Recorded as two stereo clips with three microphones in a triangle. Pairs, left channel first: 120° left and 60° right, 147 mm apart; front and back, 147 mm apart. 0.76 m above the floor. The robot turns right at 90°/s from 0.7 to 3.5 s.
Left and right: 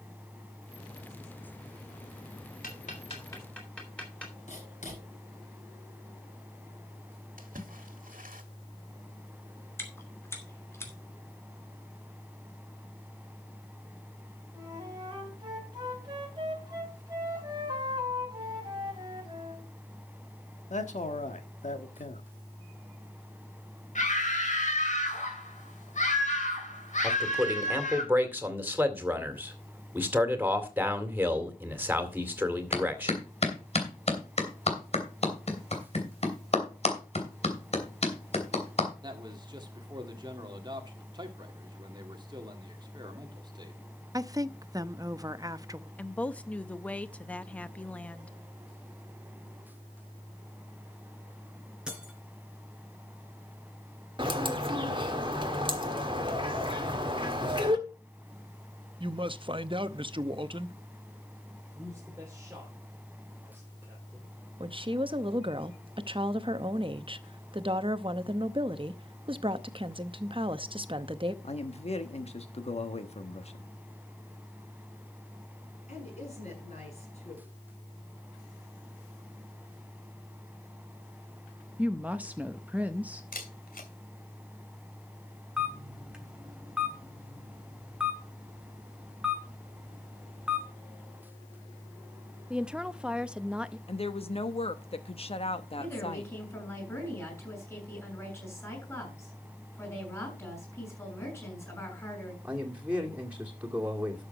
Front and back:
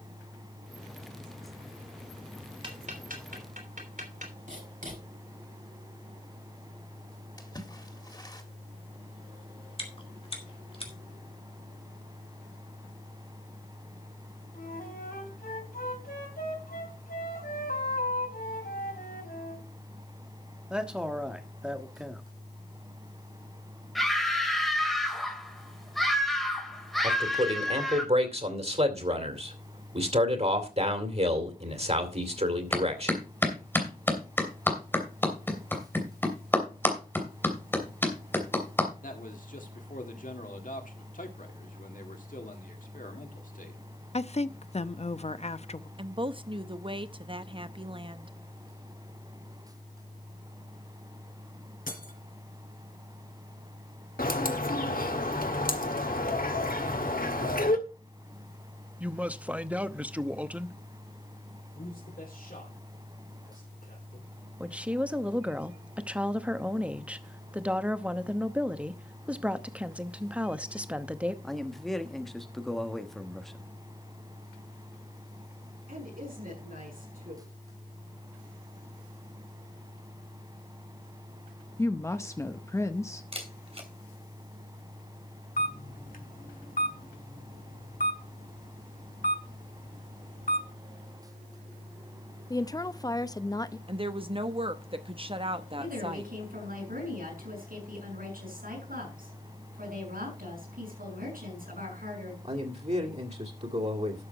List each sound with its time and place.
2.6 s ticking: 125° left, 3.5 m; by 4.3 s 160° right, 3.5 m
4.5 s writing: 155° left, 7.5 m
7.4 s a splash: 60° right, 1.9 m
9.8 s chewing: 50° left, 2.5 m
14.5 s a flute: straight ahead, 4 m
20.7 s a man speaking: 95° left, 1.4 m
23.9 s a scream: 90° left, 4 m
27.0 s a man speaking: 135° right, 2.5 m
32.7 s a clap: 75° left, 3 m
39.0 s a man speaking: 5° right, 1.9 m
44.1 s a woman speaking: 5° right, 0.6 m
46.0 s a woman speaking: 165° right, 0.7 m
51.9 s breaking glass: 25° left, 3 m
54.2 s a bird: 5° right, 1.5 m
59.0 s a man speaking: 100° right, 0.7 m
61.8 s a man speaking: 10° left, 3 m
64.6 s a woman speaking: 100° right, 0.7 m
71.4 s a man speaking: 90° left, 1.2 m
75.9 s a woman speaking: 160° left, 7 m
81.8 s a woman speaking: 5° right, 0.7 m
83.3 s a camera shutter: 130° left, 2.5 m
85.6 s a camera shutter: 25° left, 2.5 m
92.5 s a woman speaking: 15° left, 0.5 m
93.9 s a woman speaking: 145° left, 0.9 m
95.8 s a woman speaking: 170° right, 6.5 m
102.4 s a man speaking: 140° right, 2 m